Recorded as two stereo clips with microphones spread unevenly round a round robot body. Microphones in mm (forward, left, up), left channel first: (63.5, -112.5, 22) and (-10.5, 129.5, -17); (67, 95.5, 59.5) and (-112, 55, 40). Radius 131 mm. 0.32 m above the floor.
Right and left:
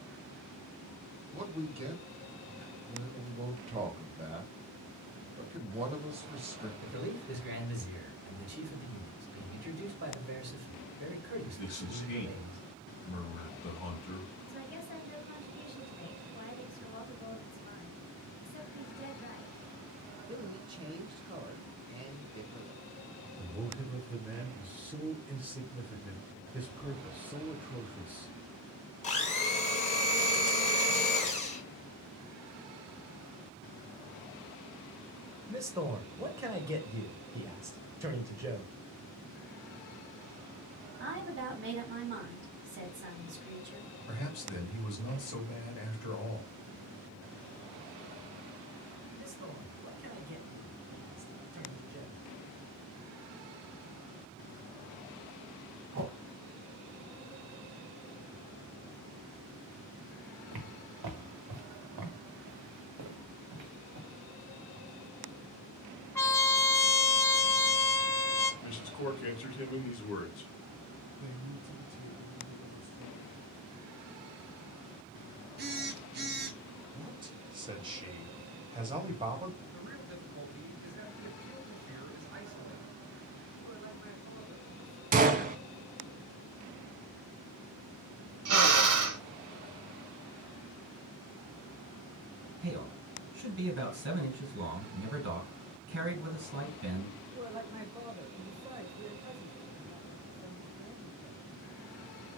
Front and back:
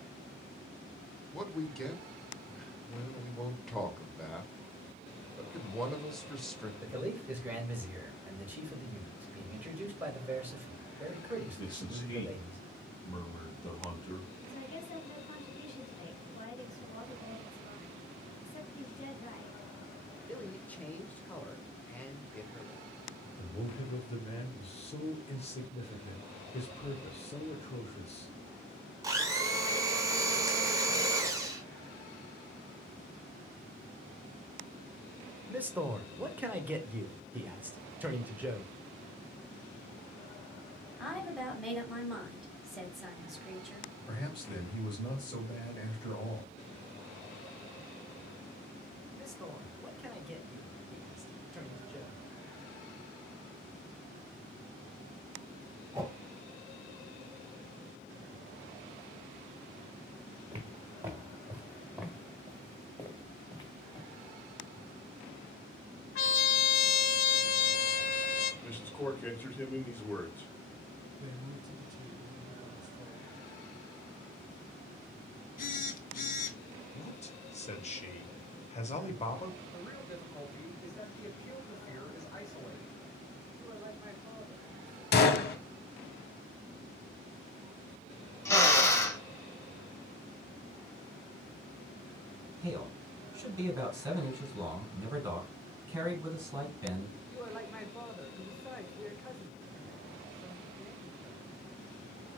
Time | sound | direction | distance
1.3 | a man speaking | 110° left | 1.1 m
6.8 | a man speaking | 120° left | 1.9 m
11.6 | a man speaking | 45° right | 1.1 m
14.5 | a woman speaking | 25° right | 1.8 m
20.3 | a man speaking | 100° left | 0.9 m
23.4 | a man speaking | 45° left | 1.5 m
29.0 | a blender | 125° right | 0.8 m
35.5 | a man speaking | 140° left | 0.8 m
41.0 | a woman speaking | 110° left | 2 m
44.1 | a man speaking | 55° right | 1.3 m
49.1 | a man speaking | 110° left | 1.9 m
55.9 | a whoosh | 125° left | 2 m
60.5 | footsteps | 130° left | 1.7 m
66.2 | a trumpet | 10° left | 0.7 m
68.6 | a man speaking | 70° right | 1.0 m
71.2 | a man speaking | 145° left | 1.8 m
75.6 | a phone buzzing | 55° left | 1.1 m
76.9 | a man speaking | 55° left | 1.2 m
79.7 | a man speaking | 85° left | 1.7 m
83.5 | a man speaking | 125° left | 2 m
85.1 | a gunshot | 50° left | 0.7 m
88.5 | a drill | 90° left | 1.6 m
92.6 | a man speaking | 125° left | 2.5 m
97.3 | a man speaking | 105° left | 0.9 m